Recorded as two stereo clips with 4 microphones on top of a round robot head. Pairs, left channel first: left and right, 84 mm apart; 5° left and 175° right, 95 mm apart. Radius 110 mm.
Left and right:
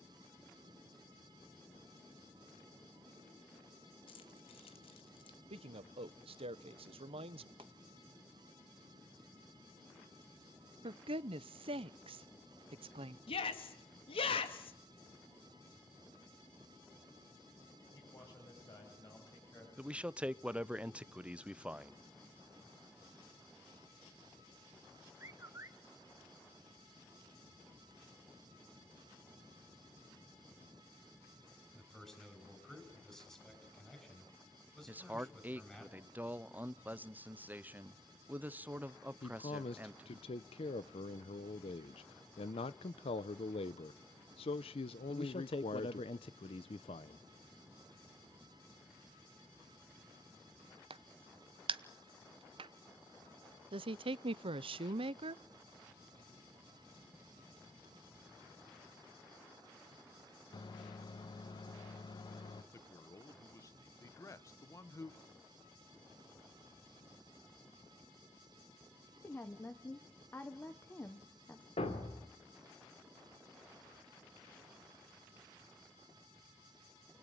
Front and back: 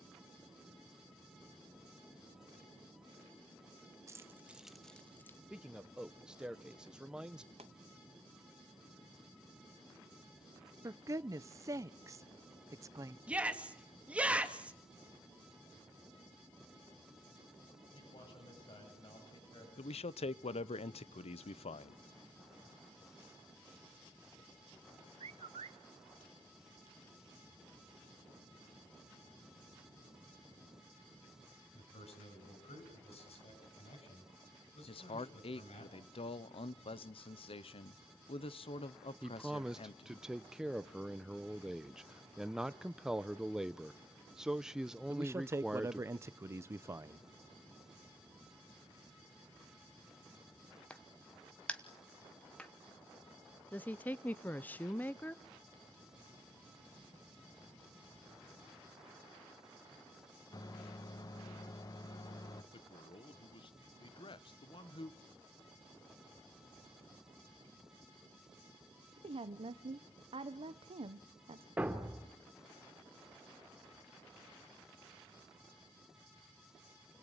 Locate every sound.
4.1 s keys jangling: 125° left, 1.6 m; by 5.4 s 70° left, 2.0 m
5.5 s a man speaking: 95° right, 0.9 m
7.6 s a pop: 135° right, 0.7 m
10.8 s a woman speaking: 115° right, 0.5 m
13.3 s a shout: 105° left, 2.5 m
17.9 s a man speaking: 40° left, 8 m
19.8 s a man speaking: 10° right, 0.7 m
25.2 s a bird: 155° right, 1.1 m
31.7 s a man speaking: 10° left, 7 m
34.9 s a man speaking: 20° right, 0.9 m
39.2 s a man speaking: 100° left, 0.6 m
45.1 s a man speaking: 120° left, 0.6 m
50.9 s a crack: 75° right, 1.1 m
53.7 s a woman speaking: 75° right, 0.6 m
60.5 s a microwave: 55° left, 0.6 m
62.7 s a man speaking: 35° left, 1.3 m
69.2 s a woman speaking: 160° left, 1.1 m
71.8 s a thud: 110° left, 2.5 m